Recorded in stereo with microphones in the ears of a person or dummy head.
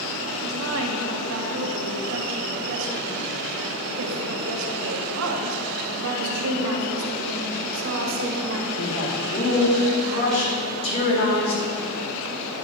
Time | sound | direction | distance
0.4 | a woman speaking | 80° right | 1.3 m
6.0 | a woman speaking | 75° right (ahead or behind) | 1.5 m
8.8 | a man speaking | 85° left | 3 m